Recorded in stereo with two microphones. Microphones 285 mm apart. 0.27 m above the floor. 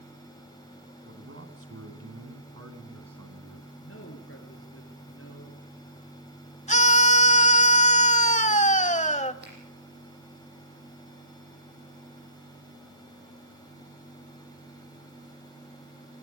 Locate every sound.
1.1 s a man speaking: 45° right (ahead or behind), 2.5 m; by 3.7 s 65° right (ahead or behind), 2.5 m
3.8 s a man speaking: 50° left (ahead or behind), 5 m
6.7 s a scream: 25° left (ahead or behind), 1.0 m
9.4 s a finger snap: 35° right (ahead or behind), 8 m